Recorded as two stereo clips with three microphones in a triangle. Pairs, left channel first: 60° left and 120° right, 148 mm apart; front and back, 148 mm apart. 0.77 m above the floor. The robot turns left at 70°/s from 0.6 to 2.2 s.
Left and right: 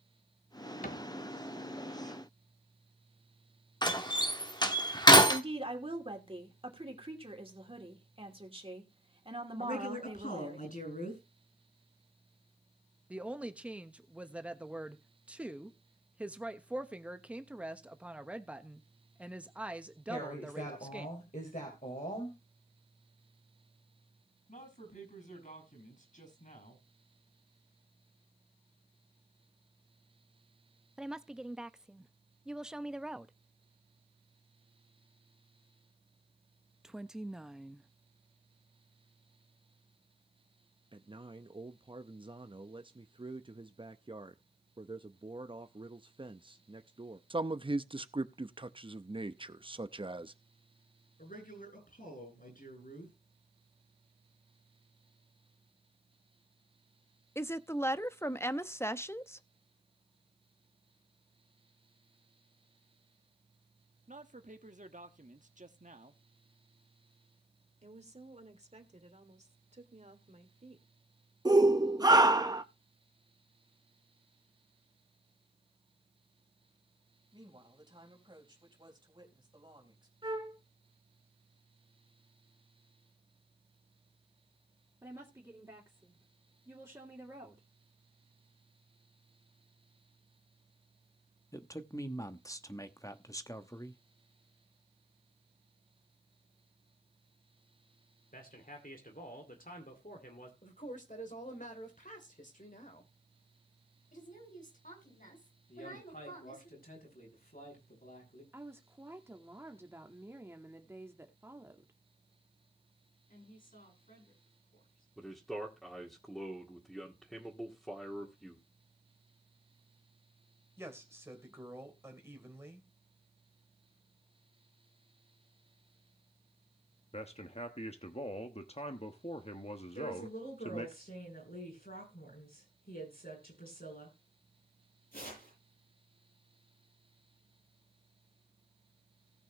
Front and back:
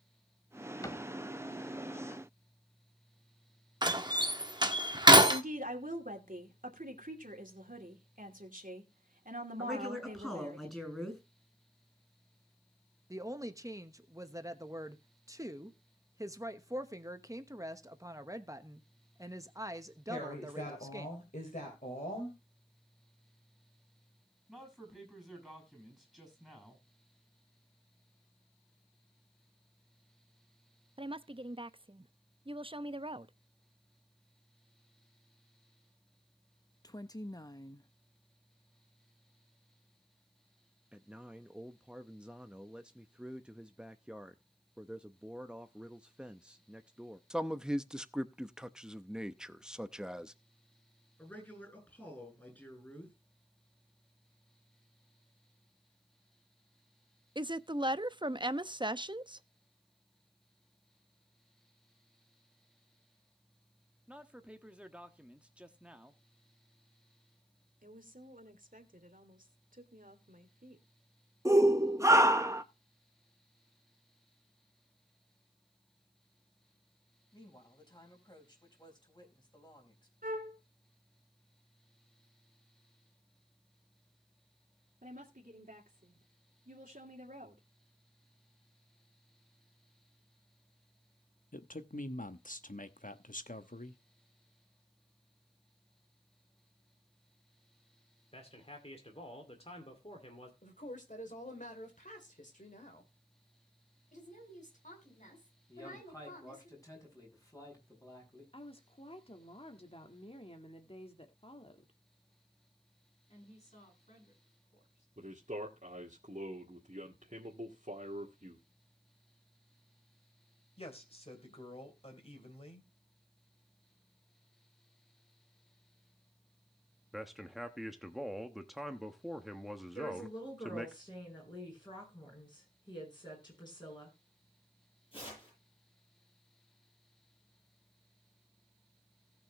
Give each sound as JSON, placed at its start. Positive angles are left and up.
{"t": 0.8, "sound": "a cupboard door", "azimuth_deg": 70, "distance_m": 1.2}
{"t": 3.8, "sound": "a door slam", "azimuth_deg": 120, "distance_m": 1.0}
{"t": 5.3, "sound": "a woman speaking", "azimuth_deg": -170, "distance_m": 2.5}
{"t": 9.6, "sound": "a man speaking", "azimuth_deg": 85, "distance_m": 6.0}
{"t": 13.1, "sound": "a woman speaking", "azimuth_deg": 175, "distance_m": 1.0}
{"t": 20.1, "sound": "a woman speaking", "azimuth_deg": 30, "distance_m": 4.0}
{"t": 24.5, "sound": "a man speaking", "azimuth_deg": 85, "distance_m": 5.5}
{"t": 31.0, "sound": "a woman speaking", "azimuth_deg": 155, "distance_m": 0.6}
{"t": 36.8, "sound": "a woman speaking", "azimuth_deg": -35, "distance_m": 0.6}
{"t": 40.9, "sound": "a man speaking", "azimuth_deg": -100, "distance_m": 0.6}
{"t": 47.3, "sound": "a man speaking", "azimuth_deg": -100, "distance_m": 0.7}
{"t": 51.2, "sound": "a man speaking", "azimuth_deg": 75, "distance_m": 10.0}
{"t": 57.4, "sound": "a woman speaking", "azimuth_deg": 130, "distance_m": 0.6}
{"t": 64.1, "sound": "a man speaking", "azimuth_deg": -100, "distance_m": 1.4}
{"t": 67.8, "sound": "a woman speaking", "azimuth_deg": -160, "distance_m": 2.0}
{"t": 71.5, "sound": "a shout", "azimuth_deg": -140, "distance_m": 1.0}
{"t": 77.3, "sound": "a woman speaking", "azimuth_deg": -60, "distance_m": 4.0}
{"t": 80.2, "sound": "a flute", "azimuth_deg": -175, "distance_m": 1.9}
{"t": 85.0, "sound": "a woman speaking", "azimuth_deg": 175, "distance_m": 2.5}
{"t": 91.5, "sound": "a man speaking", "azimuth_deg": -5, "distance_m": 1.0}
{"t": 98.3, "sound": "a man speaking", "azimuth_deg": 45, "distance_m": 2.5}
{"t": 100.6, "sound": "a man speaking", "azimuth_deg": 30, "distance_m": 3.0}
{"t": 104.1, "sound": "a woman speaking", "azimuth_deg": 35, "distance_m": 6.5}
{"t": 105.7, "sound": "a man speaking", "azimuth_deg": 65, "distance_m": 6.5}
{"t": 108.5, "sound": "a woman speaking", "azimuth_deg": -45, "distance_m": 1.4}
{"t": 113.3, "sound": "a woman speaking", "azimuth_deg": 40, "distance_m": 7.0}
{"t": 115.2, "sound": "a man speaking", "azimuth_deg": 145, "distance_m": 1.9}
{"t": 120.8, "sound": "a man speaking", "azimuth_deg": -45, "distance_m": 3.0}
{"t": 127.1, "sound": "a man speaking", "azimuth_deg": 90, "distance_m": 1.1}
{"t": 129.9, "sound": "a woman speaking", "azimuth_deg": 60, "distance_m": 9.0}
{"t": 135.1, "sound": "tearing paper", "azimuth_deg": 55, "distance_m": 9.5}